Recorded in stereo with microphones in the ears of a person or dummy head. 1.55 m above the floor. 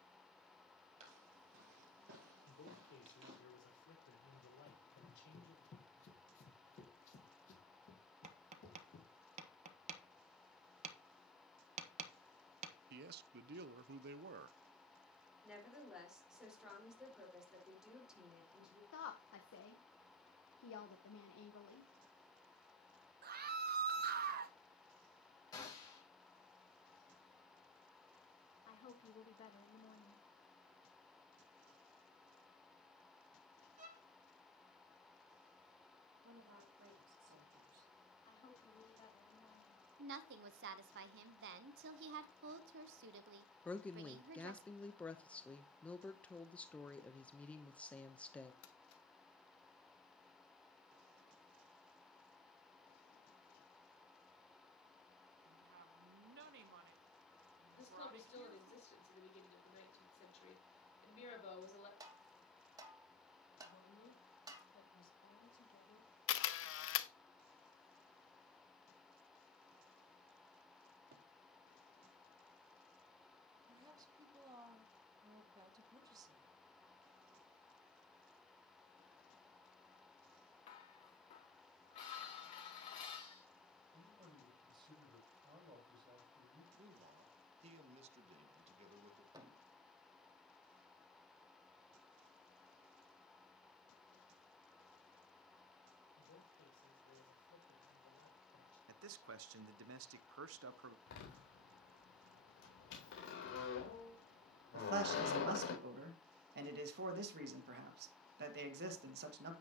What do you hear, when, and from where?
1.0 s footsteps: 45° right (ahead or behind), 2.5 m; by 3.4 s 25° right (ahead or behind), 3 m
2.5 s a man speaking: 75° left (ahead or behind), 5 m
4.7 s running footsteps: 35° left (ahead or behind), 2 m; by 9.1 s 55° left (ahead or behind), 4.5 m
8.2 s tapping: 45° right (ahead or behind), 1.3 m
12.9 s a man speaking: 60° right (ahead or behind), 0.7 m
15.4 s a woman speaking: 5° right (ahead or behind), 5 m
18.9 s a woman speaking: 80° left, 1.3 m
23.2 s a scream: 45° right (ahead or behind), 1.0 m
25.5 s a gunshot: 25° left (ahead or behind), 6.5 m
28.7 s a woman speaking: 35° left (ahead or behind), 0.9 m
33.8 s a violin: 50° right (ahead or behind), 2.5 m
36.2 s a woman speaking: 60° right (ahead or behind), 2 m
38.2 s a woman speaking: 25° left (ahead or behind), 7.5 m
40.0 s a woman speaking: 60° right (ahead or behind), 0.8 m
43.6 s a woman speaking: 5° left (ahead or behind), 0.8 m
48.6 s crumpling: 80° left, 1.2 m
55.5 s a woman speaking: 60° right (ahead or behind), 0.8 m
57.8 s a woman speaking: 40° left (ahead or behind), 4.5 m
62.0 s tapping: 25° right (ahead or behind), 2.5 m
63.6 s a woman speaking: 55° left (ahead or behind), 2.5 m
66.3 s a camera shutter: 65° left (ahead or behind), 0.6 m
71.1 s a cupboard door: 60° right (ahead or behind), 1.3 m
73.7 s a woman speaking: 25° right (ahead or behind), 1.8 m
80.7 s dishes clattering: 45° left (ahead or behind), 2 m
83.9 s a man speaking: 30° right (ahead or behind), 6.5 m
86.7 s a man speaking: 40° right (ahead or behind), 1.6 m
89.3 s a thud: 20° right (ahead or behind), 1.3 m
96.2 s a man speaking: 85° left, 6 m
98.9 s a man speaking: 65° right (ahead or behind), 0.7 m
101.1 s a door slam: 75° left (ahead or behind), 4 m
104.7 s a man speaking: 65° right (ahead or behind), 1.9 m